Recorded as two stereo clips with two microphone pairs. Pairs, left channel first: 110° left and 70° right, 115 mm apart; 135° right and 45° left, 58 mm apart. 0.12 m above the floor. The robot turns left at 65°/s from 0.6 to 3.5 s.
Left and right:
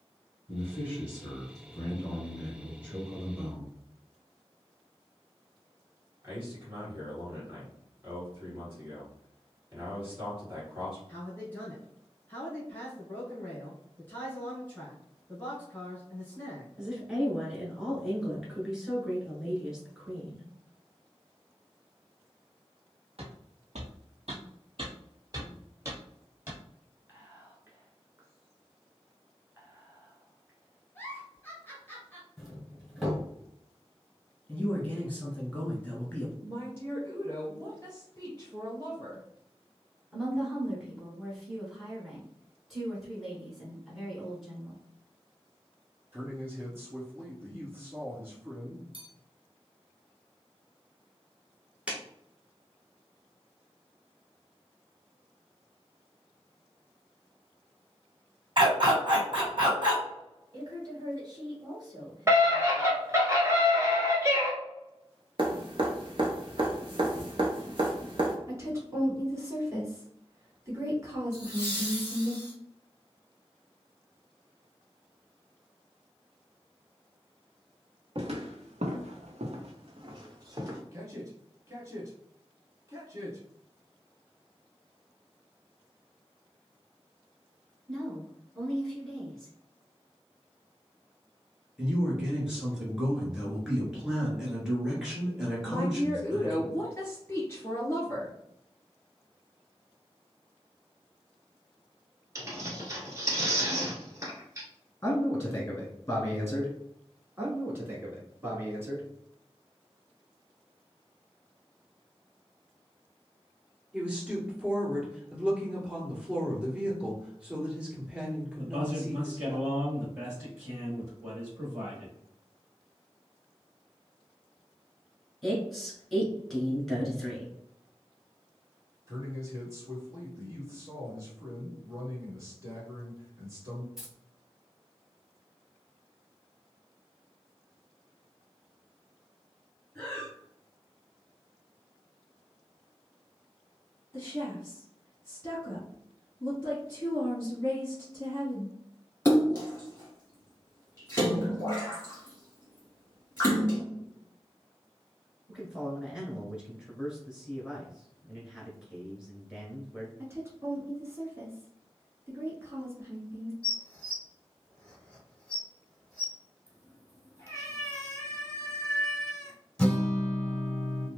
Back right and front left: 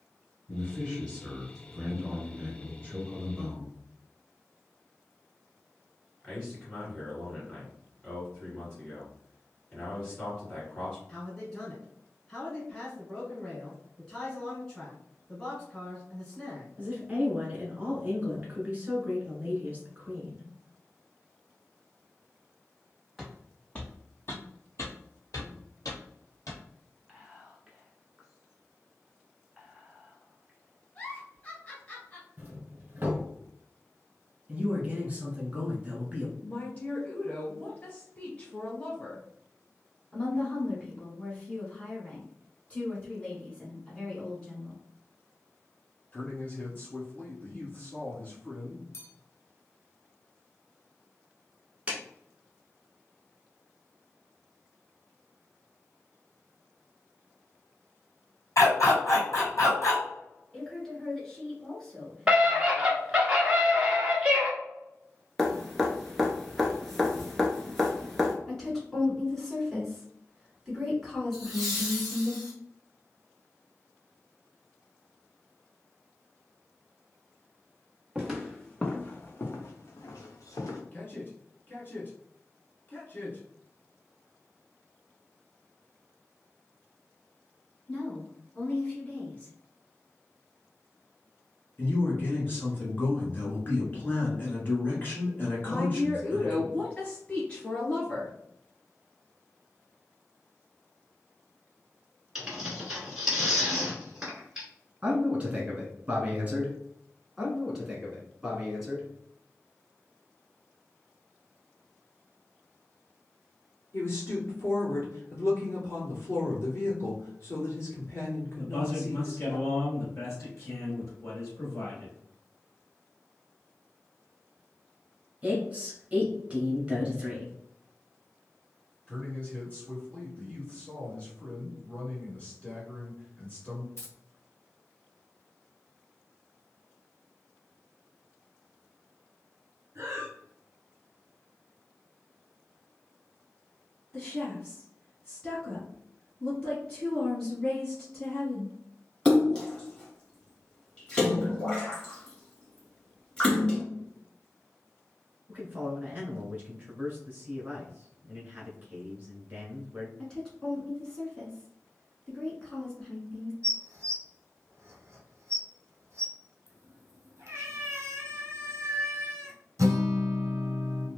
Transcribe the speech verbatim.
When the fish is served, Grand Argument will choke on the bone. I used to come out here alone at night, oh, three months ago, and I was stopped at that crossroads. How had they done it? How had they passed the broken rail, the ties along the track, the boxcars, and the snag? As if anyone in all England could be so great a lady as the Queen. And you are getting something going that will be a... My dear Udo, what a speech for a lover. Among the humbler people were a few of higher rank, two or three ladies and a very old general. Turning his head swiftly, the youth saw his friend. It occurred to her that she also... I touched only the surface, the great cause behind things. Catch it! Catch it! Catch it! No, only a few days. And you are getting something going that will be a plan and a direction and a conscience. My dear Udo, what a speech for a lover. I don't know what to think of it, Bobby answered. I don't know what to think of it, Bobby answered. He was stooped forward and looking upon the floor of the vehicle so that his companion could not see. The buzzard must get along the best it can with what is provided. It's eighteen thirty-three. Turning his head swiftly, the youth saw his friend running in a staggering and stumbling. The shafts, stuck up, looked like two arms raised to heaven. Who can follow an animal which can traverse the sea of ice and inhabit caves and dens where... I touch only the surface, the great cause behind things.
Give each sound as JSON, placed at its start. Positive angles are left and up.
{"t": 0.5, "sound": "a man speaking", "azimuth_deg": -175, "distance_m": 2.0}
{"t": 6.2, "sound": "a man speaking", "azimuth_deg": -75, "distance_m": 1.8}
{"t": 11.1, "sound": "a man speaking", "azimuth_deg": 165, "distance_m": 1.1}
{"t": 16.8, "sound": "a woman speaking", "azimuth_deg": 10, "distance_m": 1.3}
{"t": 23.2, "sound": "footsteps", "azimuth_deg": -40, "distance_m": 0.8}
{"t": 27.1, "sound": "whispering", "azimuth_deg": -30, "distance_m": 1.5}
{"t": 30.9, "sound": "a giggle", "azimuth_deg": 175, "distance_m": 1.2}
{"t": 32.4, "sound": "a doorbell", "azimuth_deg": 15, "distance_m": 1.7}
{"t": 34.5, "sound": "a man speaking", "azimuth_deg": 65, "distance_m": 1.1}
{"t": 36.4, "sound": "a woman speaking", "azimuth_deg": 165, "distance_m": 1.9}
{"t": 40.1, "sound": "a woman speaking", "azimuth_deg": -155, "distance_m": 1.3}
{"t": 46.1, "sound": "a man speaking", "azimuth_deg": -100, "distance_m": 1.2}
{"t": 48.9, "sound": "a bell", "azimuth_deg": -100, "distance_m": 0.7}
{"t": 51.9, "sound": "a clap", "azimuth_deg": 0, "distance_m": 0.9}
{"t": 58.6, "sound": "a dog barking", "azimuth_deg": -115, "distance_m": 1.3}
{"t": 60.5, "sound": "a woman speaking", "azimuth_deg": -60, "distance_m": 1.3}
{"t": 62.3, "sound": "a scream", "azimuth_deg": -25, "distance_m": 1.3}
{"t": 65.4, "sound": "dripping", "azimuth_deg": -55, "distance_m": 0.7}
{"t": 68.5, "sound": "a woman speaking", "azimuth_deg": -55, "distance_m": 1.8}
{"t": 71.3, "sound": "laughter", "azimuth_deg": 130, "distance_m": 1.1}
{"t": 78.2, "sound": "footsteps", "azimuth_deg": -35, "distance_m": 0.9}
{"t": 80.9, "sound": "a man speaking", "azimuth_deg": -115, "distance_m": 1.3}
{"t": 87.9, "sound": "a woman speaking", "azimuth_deg": -165, "distance_m": 1.4}
{"t": 91.8, "sound": "a man speaking", "azimuth_deg": -150, "distance_m": 1.4}
{"t": 95.6, "sound": "a woman speaking", "azimuth_deg": 165, "distance_m": 1.9}
{"t": 102.3, "sound": "tearing paper", "azimuth_deg": -40, "distance_m": 1.5}
{"t": 105.0, "sound": "a man speaking", "azimuth_deg": 75, "distance_m": 1.2}
{"t": 107.4, "sound": "a man speaking", "azimuth_deg": -40, "distance_m": 1.4}
{"t": 113.9, "sound": "a woman speaking", "azimuth_deg": -145, "distance_m": 1.7}
{"t": 118.6, "sound": "a man speaking", "azimuth_deg": -130, "distance_m": 1.7}
{"t": 125.4, "sound": "a woman speaking", "azimuth_deg": 25, "distance_m": 1.4}
{"t": 129.1, "sound": "a man speaking", "azimuth_deg": -95, "distance_m": 1.6}
{"t": 134.0, "sound": "keys jangling", "azimuth_deg": -155, "distance_m": 1.9}
{"t": 139.9, "sound": "breathing", "azimuth_deg": 35, "distance_m": 1.1}
{"t": 144.1, "sound": "a woman speaking", "azimuth_deg": 170, "distance_m": 1.5}
{"t": 149.2, "sound": "a splash", "azimuth_deg": 165, "distance_m": 1.6}
{"t": 155.5, "sound": "a man speaking", "azimuth_deg": 5, "distance_m": 1.5}
{"t": 160.2, "sound": "a woman speaking", "azimuth_deg": -80, "distance_m": 1.2}
{"t": 163.6, "sound": "dishes clattering", "azimuth_deg": 35, "distance_m": 1.4}
{"t": 166.7, "sound": "a cat meowing", "azimuth_deg": 50, "distance_m": 1.0}
{"t": 169.8, "sound": "a guitar", "azimuth_deg": 30, "distance_m": 1.1}